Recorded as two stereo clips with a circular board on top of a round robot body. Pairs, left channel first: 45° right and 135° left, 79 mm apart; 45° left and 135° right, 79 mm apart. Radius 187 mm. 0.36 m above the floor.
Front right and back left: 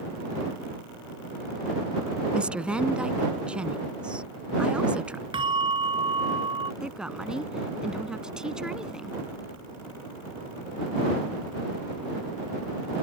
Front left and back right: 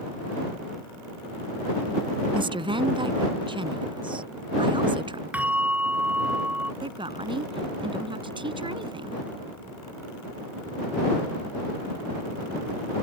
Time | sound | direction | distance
2.3 | a woman speaking | 145° right | ?
5.3 | a bell | 150° left | ?
6.8 | a woman speaking | 145° right | ?